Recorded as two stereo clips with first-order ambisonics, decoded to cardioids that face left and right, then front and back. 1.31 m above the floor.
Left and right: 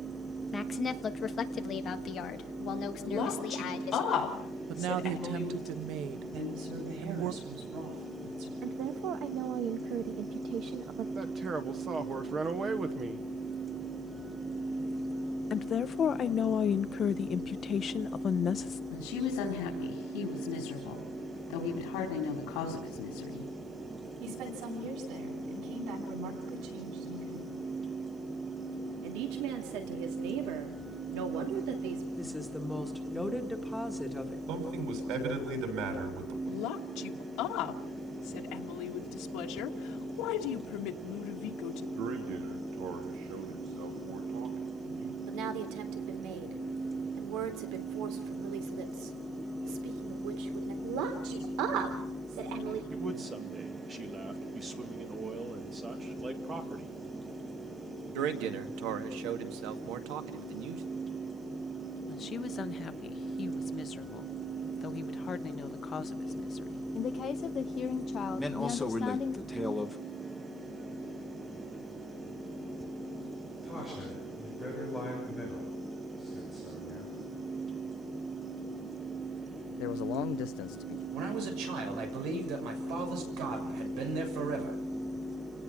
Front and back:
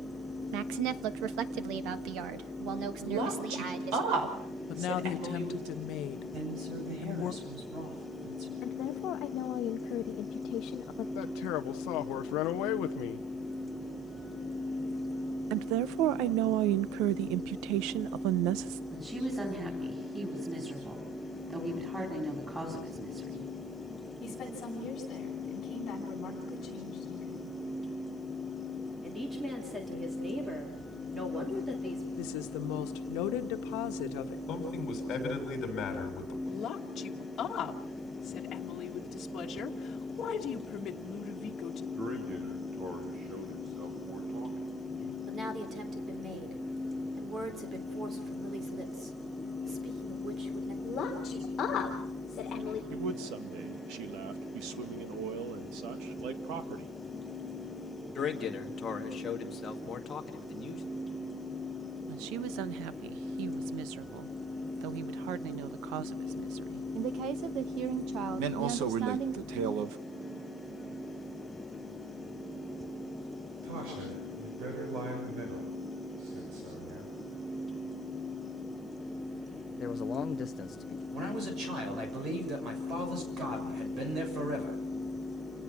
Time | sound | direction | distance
0.5 | a woman speaking | 170° left | 1.3 m
3.0 | a woman speaking | 160° left | 5.5 m
4.7 | a woman speaking | 50° right | 1.0 m
6.3 | a woman speaking | 125° right | 8 m
8.6 | a woman speaking | 45° right | 1.1 m
11.2 | a man speaking | 25° right | 0.9 m
15.5 | a woman speaking | 155° left | 0.6 m
18.9 | a woman speaking | 100° left | 4.5 m
24.2 | a woman speaking | 65° right | 9.5 m
29.0 | a woman speaking | 95° right | 3 m
32.2 | a woman speaking | straight ahead | 1.4 m
34.5 | a man speaking | 60° right | 8 m
36.5 | a woman speaking | 60° left | 1.4 m
42.0 | a man speaking | 110° right | 3 m
45.3 | a woman speaking | 115° right | 3 m
50.8 | a woman speaking | 70° right | 3.5 m
52.9 | a man speaking | 160° right | 2 m
58.1 | a man speaking | 70° right | 2 m
62.1 | a woman speaking | 155° left | 1.0 m
67.0 | a woman speaking | 150° left | 0.6 m
68.4 | a man speaking | 175° left | 1.5 m
73.6 | a man speaking | 170° right | 7 m
79.8 | a man speaking | 65° left | 0.6 m
81.1 | a man speaking | 120° right | 6.5 m